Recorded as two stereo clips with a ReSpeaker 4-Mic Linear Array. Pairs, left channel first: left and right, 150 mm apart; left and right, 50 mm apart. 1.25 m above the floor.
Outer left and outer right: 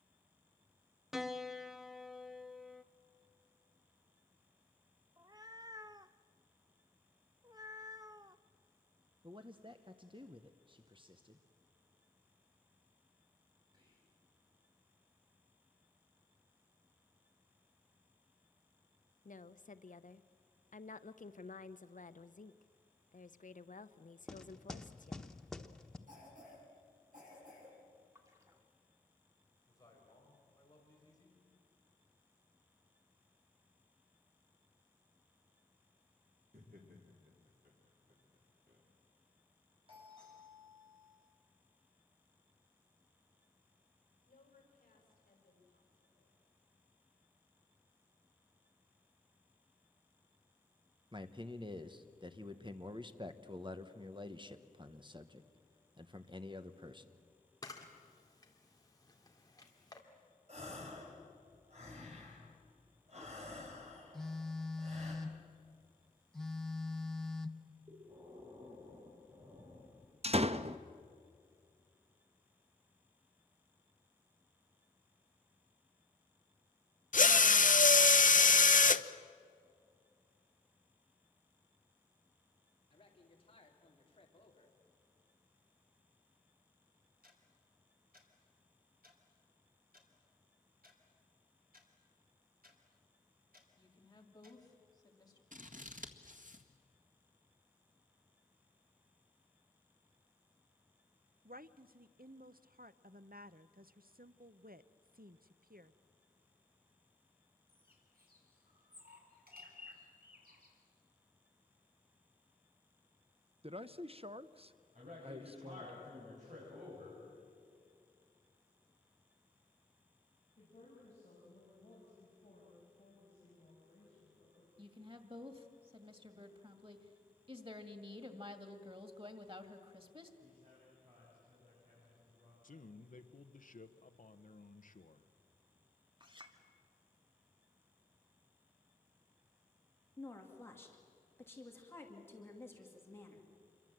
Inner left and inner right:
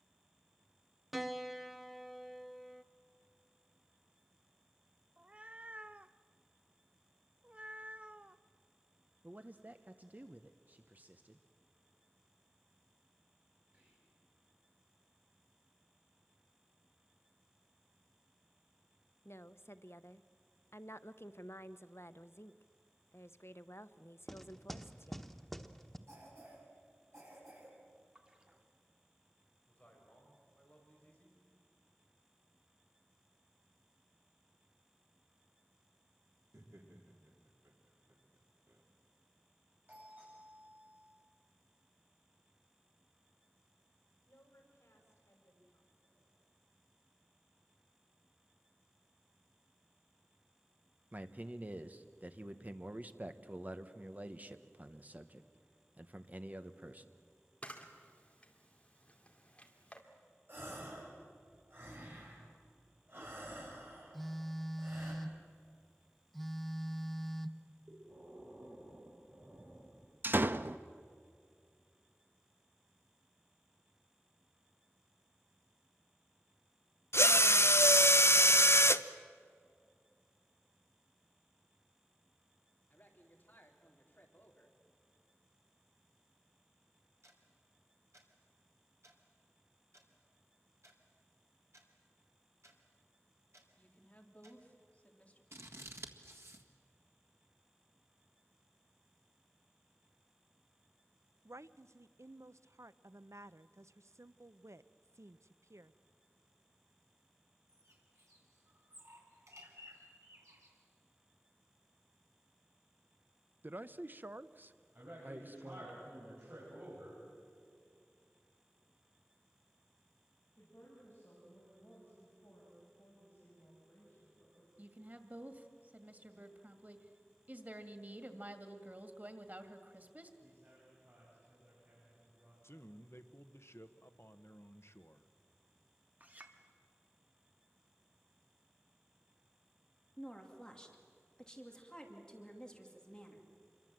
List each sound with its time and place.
1.1 s a piano: centre (ahead or behind), 0.8 m
5.2 s a cat meowing: 25° right (ahead or behind), 0.5 m
9.2 s a man speaking: 35° right (ahead or behind), 0.8 m
13.7 s whispering: 30° right (ahead or behind), 8.5 m
19.2 s a woman speaking: 60° left (ahead or behind), 0.7 m
24.3 s knocking: 5° left (ahead or behind), 1.1 m
26.1 s a cough: 65° right (ahead or behind), 8.5 m
28.1 s a splash: 20° right (ahead or behind), 1.8 m
29.7 s a man speaking: 25° left (ahead or behind), 6 m
36.5 s laughter: 85° right, 3 m
39.9 s a doorbell: 40° right (ahead or behind), 9.5 m
44.2 s a woman speaking: 60° left (ahead or behind), 7.5 m
51.1 s a man speaking: 35° right (ahead or behind), 1.1 m
57.6 s a camera shutter: 25° left (ahead or behind), 2 m
60.5 s a gasp: 50° right (ahead or behind), 5.5 m
64.1 s a phone buzzing: 5° left (ahead or behind), 0.8 m
67.9 s breathing: 30° right (ahead or behind), 5 m
70.2 s a door slam: 45° right (ahead or behind), 0.6 m
77.1 s a drill: 60° left (ahead or behind), 0.7 m
82.9 s a man speaking: 35° left (ahead or behind), 3.5 m
87.2 s ticking: 75° right (ahead or behind), 2.5 m
93.8 s a woman speaking: 25° left (ahead or behind), 3 m
95.5 s scissors: 60° right (ahead or behind), 1.7 m
101.5 s a woman speaking: 75° right (ahead or behind), 0.6 m
107.7 s a bird: 90° right, 4 m
113.6 s a man speaking: 40° right (ahead or behind), 0.6 m
115.0 s a man speaking: 55° right (ahead or behind), 7.5 m
120.6 s a woman speaking: 45° left (ahead or behind), 6.5 m
124.8 s a woman speaking: 35° right (ahead or behind), 2 m
130.4 s a man speaking: 45° right (ahead or behind), 8.5 m
132.6 s a man speaking: 60° left (ahead or behind), 1.1 m
136.2 s a clink: 35° right (ahead or behind), 1.7 m
140.2 s a woman speaking: 15° left (ahead or behind), 2.5 m